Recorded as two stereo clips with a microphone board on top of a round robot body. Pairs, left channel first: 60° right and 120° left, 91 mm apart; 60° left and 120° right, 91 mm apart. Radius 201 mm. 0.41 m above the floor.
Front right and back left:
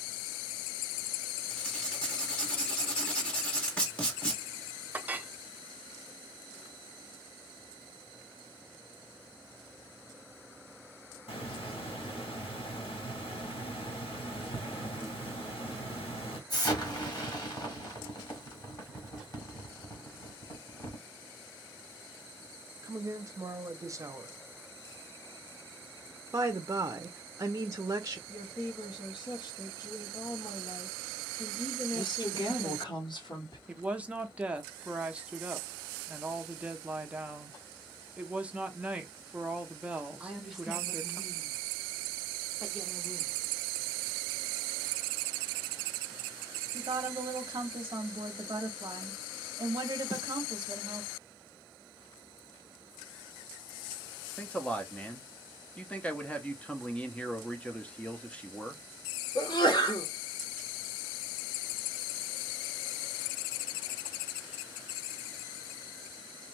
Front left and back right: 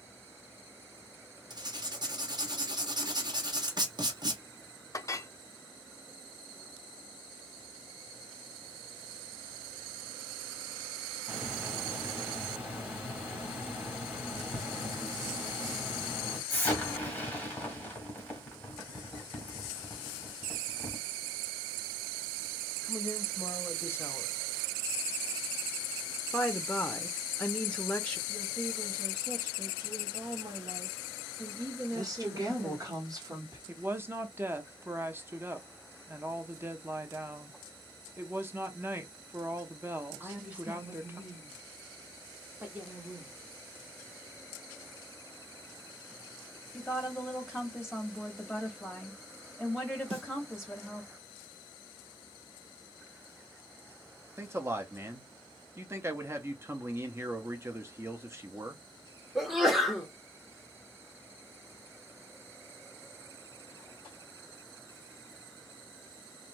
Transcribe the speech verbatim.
Come again tomorrow at this hour. By the by, I mean to lecture. Your favors are such that during all my life, and even as Mister Gamble comes from... It was not death, for I stood up, and all the dead lie down. It was not night, for all the bells I put out their tongue. But yet I will. He thought of the little compass on board the Butterfly, and wondered if a compass would help. Thanks alive, man. You think I would have you tumbling in here over each other's heels if she were?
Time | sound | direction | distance
1.5 | writing | 135° right | 1.7 m
4.9 | a clink | 65° left | 0.6 m
11.3 | a hiss | 50° right | 2 m
16.5 | an explosion | 15° right | 1.5 m
22.8 | a man speaking | 105° left | 0.9 m
26.3 | a woman speaking | 125° left | 0.8 m
28.3 | a woman speaking | 75° right | 1.4 m
31.9 | a woman speaking | 75° right | 1.6 m
33.7 | a woman speaking | 170° right | 0.9 m
40.2 | a woman speaking | 160° right | 1.3 m
46.7 | a woman speaking | 155° left | 1.3 m
50.1 | a snare drum | 110° right | 1.0 m
54.4 | a man speaking | 120° right | 0.9 m
59.4 | a sneeze | 30° right | 1.4 m